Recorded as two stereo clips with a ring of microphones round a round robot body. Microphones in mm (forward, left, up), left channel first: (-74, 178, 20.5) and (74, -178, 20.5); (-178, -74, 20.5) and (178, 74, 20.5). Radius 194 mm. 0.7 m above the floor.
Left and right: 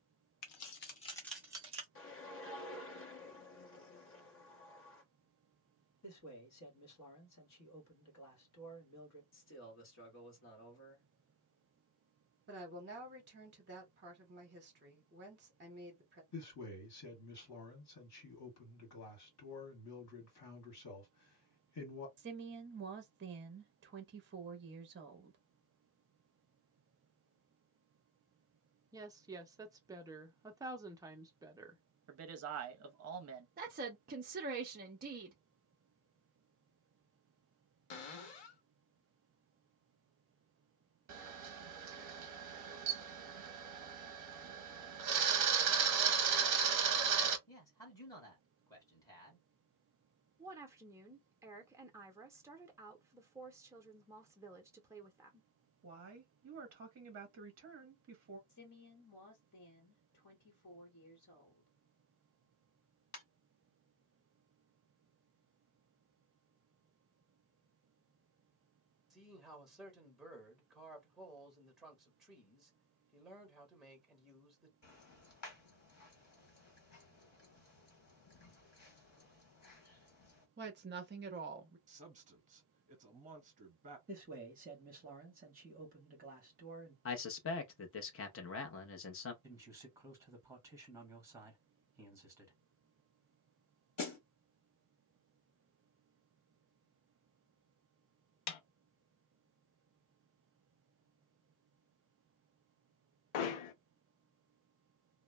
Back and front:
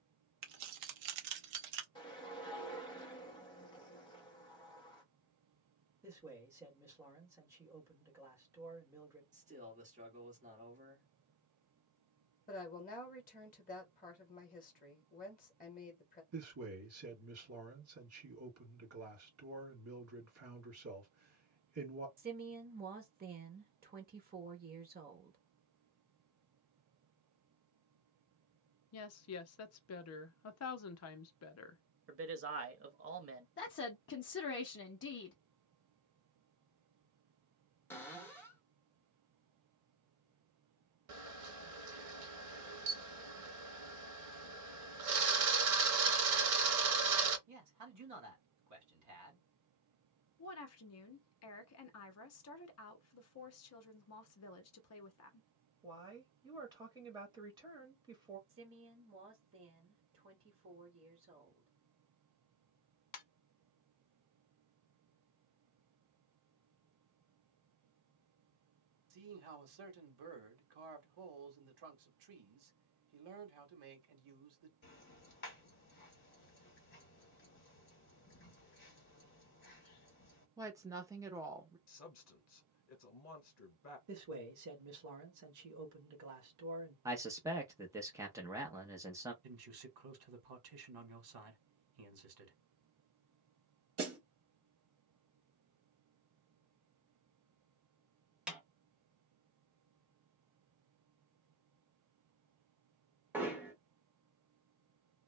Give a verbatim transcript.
"This way," said Miss Lawrence, and she opened a glass door, and Mildred... Still the struggle was not over. "But I will now return to that part of my history whence I made the pre..." "This way," said Miss Lawrence, and she opened a glass door, and Mildred found herself in what... Simeon was then twenty-four years old. Yes, yes, that's better. A thousand times better. Forbid as I, of all men. That's a consideration indeed. Yes, how did you know that? Questioned Tad. One afternoon, Eric and Ivra started out for the Forest Children's Moss Village to play with them. Why, you are talking about the return before... Simeon was then twenty-four years old. Seeing how a certain bird carved holes in the trunks of trees, he learned how to make and use the... Why, it's nothing at all. Substance. It's a monster bat. "This way," said Miss Lawrence, and she opened a glass door. And... I suspect that this Captain Ratlin is in some... "Didn't you sit close to the partition on your side?" he insisted.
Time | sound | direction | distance
0.4 | keys jangling | 75° left | 0.7 m
1.9 | a whoosh | 135° left | 0.9 m
6.0 | a man speaking | 105° left | 1.4 m
9.3 | a man speaking | 80° left | 1.3 m
12.5 | a woman speaking | 105° right | 1.0 m
16.3 | a man speaking | 70° left | 1.6 m
22.2 | a woman speaking | 25° right | 0.7 m
28.9 | a woman speaking | 145° right | 0.5 m
32.1 | a man speaking | 25° right | 0.8 m
33.6 | a woman speaking | 120° right | 0.5 m
37.9 | a cupboard door | 120° left | 0.9 m
41.1 | a camera shutter | 25° right | 0.7 m
47.5 | a man speaking | 35° left | 1.4 m
50.4 | a woman speaking | 145° right | 0.7 m
55.8 | a woman speaking | 50° right | 0.8 m
58.5 | a woman speaking | 75° left | 1.2 m
63.1 | a ringtone | 165° left | 1.0 m
69.1 | a man speaking | 20° left | 1.0 m
74.8 | ticking | 150° left | 1.5 m
80.6 | a woman speaking | 50° right | 0.6 m
81.9 | a man speaking | 130° right | 1.2 m
84.1 | a man speaking | 5° right | 0.9 m
87.0 | a man speaking | 100° left | 0.6 m
89.4 | a man speaking | 15° left | 1.3 m
94.0 | a snare drum | 75° left | 1.6 m
98.5 | a snare drum | 110° left | 0.5 m
103.3 | hammering | 110° left | 0.5 m